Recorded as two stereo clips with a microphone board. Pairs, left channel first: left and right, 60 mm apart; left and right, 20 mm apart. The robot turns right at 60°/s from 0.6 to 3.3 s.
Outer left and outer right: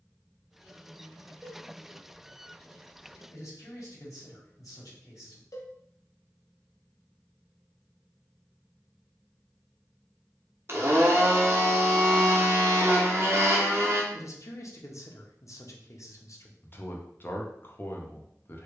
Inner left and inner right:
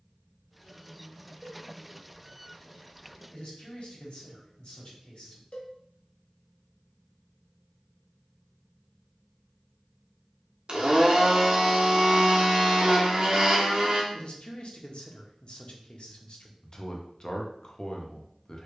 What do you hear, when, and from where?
1.4 s a cowbell: 10° right (ahead or behind), 0.7 m; by 1.6 s centre (ahead or behind), 0.7 m
3.3 s a man speaking: 60° left (ahead or behind), 1.6 m
5.5 s a cowbell: 85° left, 0.7 m
10.7 s a blender: 45° right (ahead or behind), 0.7 m
14.1 s a man speaking: 60° left (ahead or behind), 0.7 m
16.6 s a man speaking: 35° left (ahead or behind), 0.6 m